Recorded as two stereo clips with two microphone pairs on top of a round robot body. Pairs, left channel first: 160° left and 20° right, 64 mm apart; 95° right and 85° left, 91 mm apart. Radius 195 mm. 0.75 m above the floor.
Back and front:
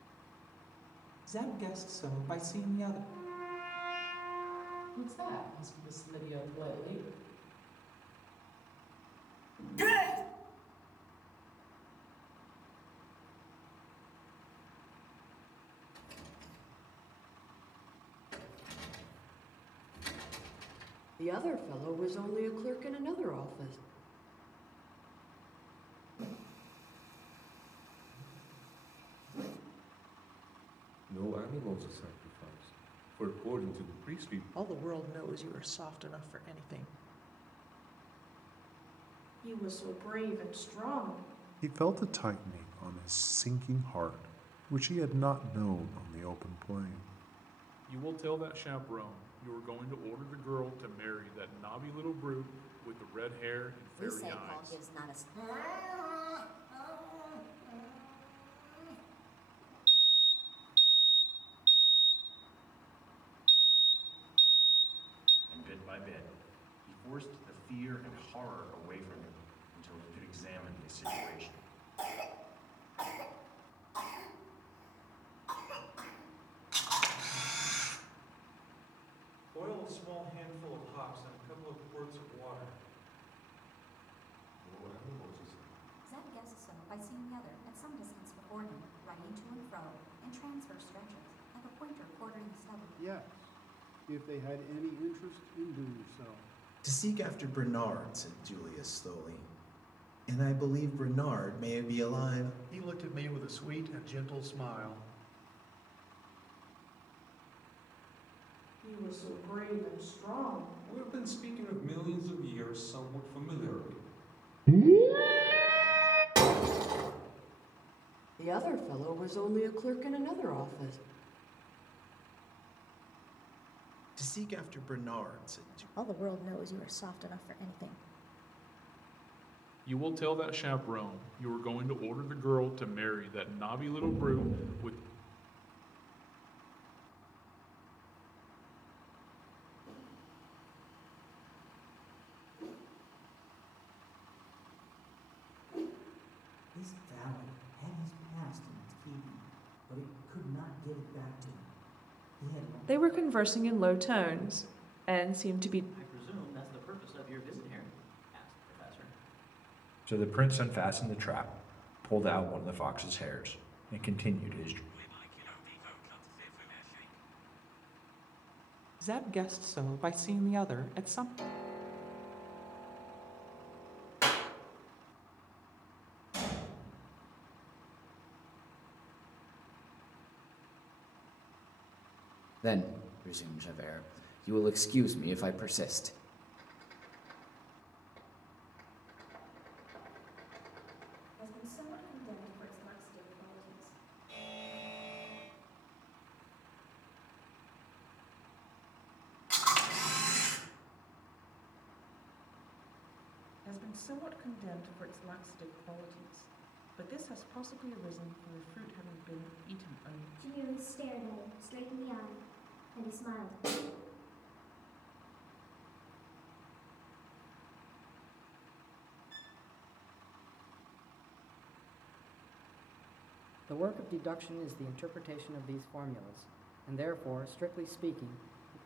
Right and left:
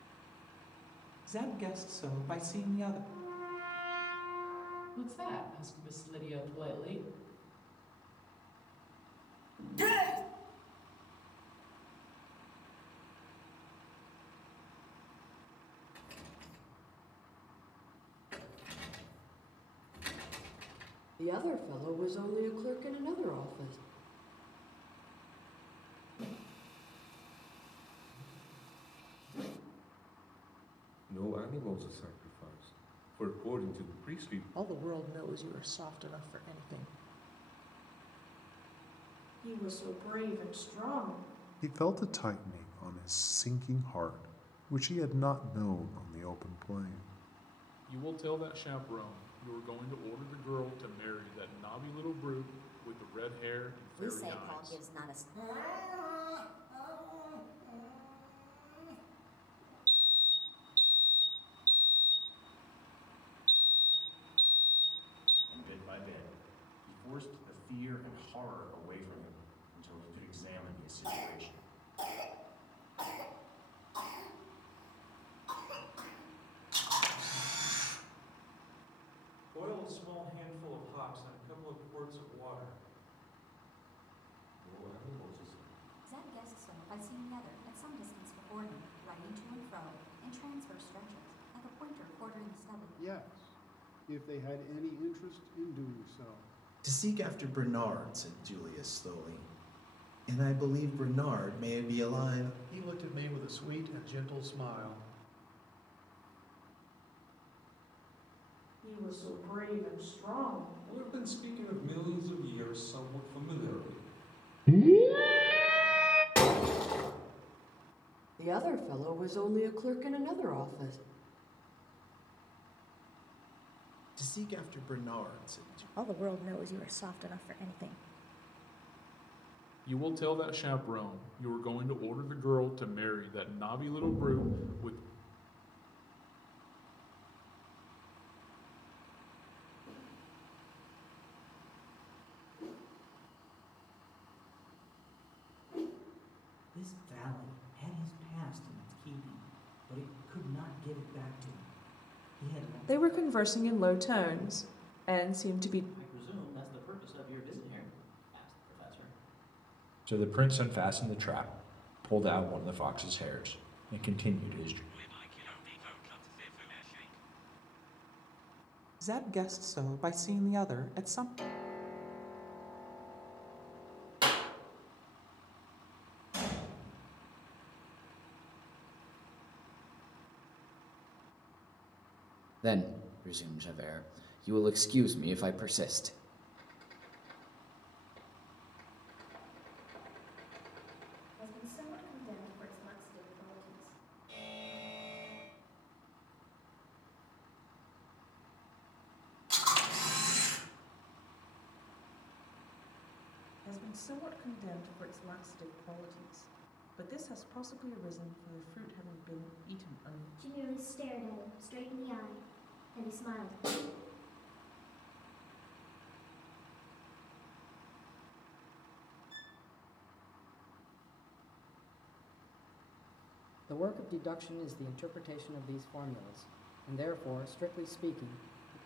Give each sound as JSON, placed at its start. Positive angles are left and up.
{"t": 1.3, "sound": "a woman speaking", "azimuth_deg": 160, "distance_m": 1.8}
{"t": 3.1, "sound": "a trumpet", "azimuth_deg": 100, "distance_m": 4.5}
{"t": 5.0, "sound": "a woman speaking", "azimuth_deg": -175, "distance_m": 4.0}
{"t": 9.6, "sound": "a shout", "azimuth_deg": 105, "distance_m": 1.8}
{"t": 15.9, "sound": "a rattle", "azimuth_deg": 155, "distance_m": 1.4}
{"t": 21.2, "sound": "a woman speaking", "azimuth_deg": 75, "distance_m": 1.3}
{"t": 26.2, "sound": "a whoosh", "azimuth_deg": -10, "distance_m": 0.7}
{"t": 31.1, "sound": "a man speaking", "azimuth_deg": -45, "distance_m": 1.2}
{"t": 34.5, "sound": "a woman speaking", "azimuth_deg": 55, "distance_m": 0.6}
{"t": 39.4, "sound": "a woman speaking", "azimuth_deg": 85, "distance_m": 3.0}
{"t": 41.6, "sound": "a man speaking", "azimuth_deg": -55, "distance_m": 0.5}
{"t": 47.9, "sound": "a man speaking", "azimuth_deg": -70, "distance_m": 0.7}
{"t": 54.0, "sound": "a woman speaking", "azimuth_deg": 135, "distance_m": 1.0}
{"t": 55.3, "sound": "crying", "azimuth_deg": 75, "distance_m": 2.0}
{"t": 59.9, "sound": "a fire alarm", "azimuth_deg": -60, "distance_m": 1.6}
{"t": 65.5, "sound": "a man speaking", "azimuth_deg": 80, "distance_m": 2.0}
{"t": 71.0, "sound": "a cough", "azimuth_deg": 105, "distance_m": 4.0}
{"t": 76.7, "sound": "a camera shutter", "azimuth_deg": 75, "distance_m": 2.0}
{"t": 79.5, "sound": "a man speaking", "azimuth_deg": 115, "distance_m": 4.5}
{"t": 84.6, "sound": "a man speaking", "azimuth_deg": 90, "distance_m": 3.0}
{"t": 86.1, "sound": "a woman speaking", "azimuth_deg": 125, "distance_m": 2.0}
{"t": 93.0, "sound": "a man speaking", "azimuth_deg": -60, "distance_m": 0.6}
{"t": 96.8, "sound": "a man speaking", "azimuth_deg": 130, "distance_m": 1.0}
{"t": 102.7, "sound": "a man speaking", "azimuth_deg": 65, "distance_m": 1.2}
{"t": 108.8, "sound": "a woman speaking", "azimuth_deg": 130, "distance_m": 3.0}
{"t": 110.9, "sound": "a man speaking", "azimuth_deg": 95, "distance_m": 4.5}
{"t": 114.7, "sound": "a scream", "azimuth_deg": 0, "distance_m": 0.6}
{"t": 116.3, "sound": "breaking glass", "azimuth_deg": -20, "distance_m": 0.5}
{"t": 118.4, "sound": "a woman speaking", "azimuth_deg": 130, "distance_m": 1.1}
{"t": 124.2, "sound": "a man speaking", "azimuth_deg": -120, "distance_m": 0.8}
{"t": 126.0, "sound": "a woman speaking", "azimuth_deg": 145, "distance_m": 0.5}
{"t": 129.9, "sound": "a man speaking", "azimuth_deg": -125, "distance_m": 0.7}
{"t": 134.0, "sound": "knocking", "azimuth_deg": 110, "distance_m": 2.0}
{"t": 139.9, "sound": "a whoosh", "azimuth_deg": -160, "distance_m": 0.8}
{"t": 146.7, "sound": "a man speaking", "azimuth_deg": -175, "distance_m": 4.5}
{"t": 152.9, "sound": "a woman speaking", "azimuth_deg": -80, "distance_m": 0.6}
{"t": 155.9, "sound": "a man speaking", "azimuth_deg": 85, "distance_m": 3.0}
{"t": 160.1, "sound": "a man speaking", "azimuth_deg": 100, "distance_m": 0.7}
{"t": 164.9, "sound": "whispering", "azimuth_deg": -170, "distance_m": 0.6}
{"t": 169.0, "sound": "a woman speaking", "azimuth_deg": 35, "distance_m": 0.6}
{"t": 171.4, "sound": "a piano", "azimuth_deg": 180, "distance_m": 1.2}
{"t": 174.2, "sound": "a clap", "azimuth_deg": 115, "distance_m": 1.3}
{"t": 176.3, "sound": "a gunshot", "azimuth_deg": 140, "distance_m": 4.5}
{"t": 182.6, "sound": "a man speaking", "azimuth_deg": 125, "distance_m": 0.6}
{"t": 186.6, "sound": "a squeak", "azimuth_deg": 50, "distance_m": 0.7}
{"t": 191.4, "sound": "a woman speaking", "azimuth_deg": 155, "distance_m": 3.5}
{"t": 194.3, "sound": "a buzzer", "azimuth_deg": 125, "distance_m": 4.0}
{"t": 199.5, "sound": "a camera shutter", "azimuth_deg": 90, "distance_m": 3.0}
{"t": 203.7, "sound": "a woman speaking", "azimuth_deg": -135, "distance_m": 1.2}
{"t": 210.4, "sound": "a woman speaking", "azimuth_deg": -160, "distance_m": 1.9}
{"t": 213.6, "sound": "a snare drum", "azimuth_deg": 125, "distance_m": 3.5}
{"t": 219.3, "sound": "a violin", "azimuth_deg": 90, "distance_m": 2.5}
{"t": 223.7, "sound": "a man speaking", "azimuth_deg": -75, "distance_m": 0.5}